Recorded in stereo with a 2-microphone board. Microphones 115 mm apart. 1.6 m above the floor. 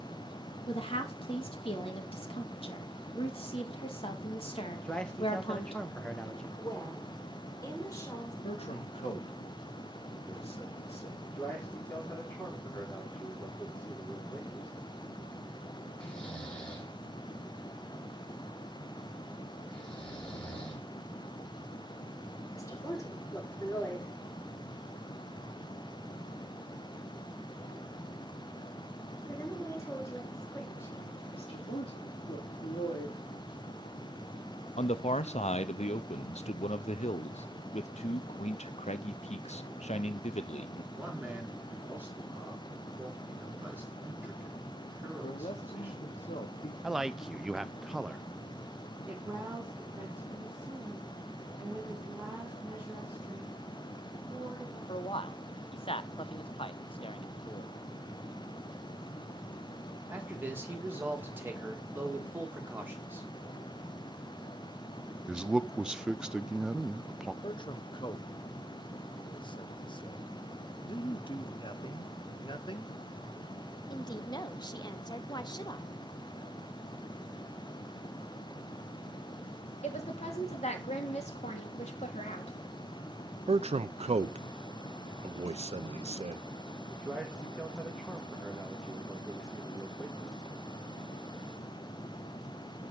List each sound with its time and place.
0.7 s a woman speaking: 55° left (ahead or behind), 2.5 m
4.8 s a man speaking: 10° left (ahead or behind), 1.2 m
6.6 s a woman speaking: 25° left (ahead or behind), 6 m
8.4 s a man speaking: 55° left (ahead or behind), 3 m
11.2 s a man speaking: 25° left (ahead or behind), 4 m
16.0 s snoring: 10° left (ahead or behind), 4 m
22.5 s a woman speaking: 25° left (ahead or behind), 5 m
29.3 s a woman speaking: 30° left (ahead or behind), 6 m
31.3 s a woman speaking: 55° left (ahead or behind), 3 m
34.8 s a man speaking: 70° left (ahead or behind), 0.6 m
40.9 s a man speaking: 15° right (ahead or behind), 5 m
45.2 s a man speaking: 70° left (ahead or behind), 0.9 m
46.8 s a man speaking: 5° right (ahead or behind), 0.9 m
49.1 s a woman speaking: 20° right (ahead or behind), 4 m
54.9 s a man speaking: 50° left (ahead or behind), 0.8 m
60.1 s a man speaking: 20° right (ahead or behind), 2.5 m
65.3 s a man speaking: 5° right (ahead or behind), 0.7 m
67.4 s a man speaking: 45° left (ahead or behind), 0.9 m
73.9 s a woman speaking: 35° left (ahead or behind), 1.0 m
79.8 s a woman speaking: 75° left (ahead or behind), 3 m
83.5 s a man speaking: 65° right (ahead or behind), 0.7 m
86.9 s a man speaking: centre (ahead or behind), 1.8 m